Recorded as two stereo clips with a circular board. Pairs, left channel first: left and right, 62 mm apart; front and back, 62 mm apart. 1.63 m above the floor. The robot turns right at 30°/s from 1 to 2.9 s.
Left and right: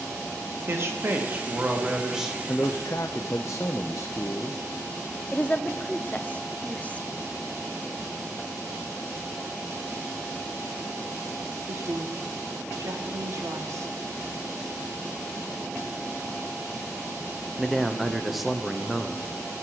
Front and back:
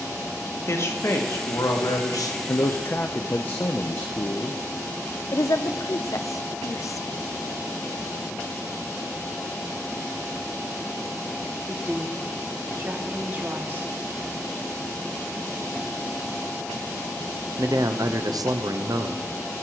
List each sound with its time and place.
0.7 s a man speaking: 45° right, 1.5 m; by 2.4 s straight ahead, 1.5 m
2.5 s a man speaking: 40° left, 0.5 m; by 4.6 s 50° left, 0.5 m
5.3 s a woman speaking: 25° left, 0.5 m
11.7 s a woman speaking: 125° right, 1.2 m
17.6 s a man speaking: 175° right, 0.7 m